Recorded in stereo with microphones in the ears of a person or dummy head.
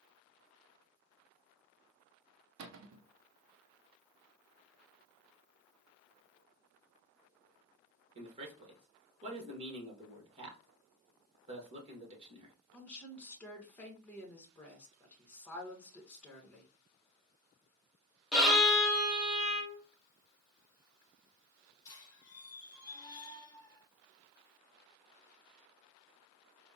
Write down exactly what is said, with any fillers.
In the first place, what is the meaning of the word calf? Let us look in the dictionary. Conscience stirred faintly in his breast, but he silenced it sternly.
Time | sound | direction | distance
2.6 | a cupboard door | 75° right (ahead or behind) | 0.7 m
8.2 | a man speaking | 35° right (ahead or behind) | 1.5 m
12.7 | a woman speaking | 5° left (ahead or behind) | 1.2 m
18.3 | a violin | centre (ahead or behind) | 1.0 m
21.9 | a squeak | 20° left (ahead or behind) | 1.1 m